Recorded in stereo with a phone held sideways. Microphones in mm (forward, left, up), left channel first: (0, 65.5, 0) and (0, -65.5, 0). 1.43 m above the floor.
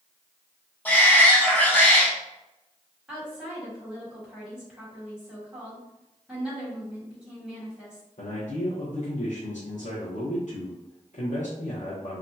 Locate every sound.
0.8 s a shout: 15° left (ahead or behind), 1.0 m
3.1 s a woman speaking: 5° right (ahead or behind), 1.7 m
8.2 s a man speaking: 70° left (ahead or behind), 0.9 m